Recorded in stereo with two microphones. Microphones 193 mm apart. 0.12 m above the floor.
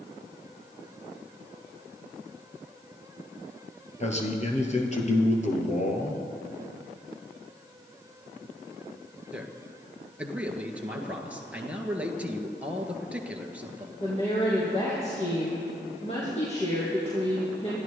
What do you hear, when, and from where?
4.0 s a man speaking: 35° left (ahead or behind), 2.5 m
9.3 s a man speaking: 5° right (ahead or behind), 1.8 m
14.0 s a woman speaking: 35° left (ahead or behind), 4 m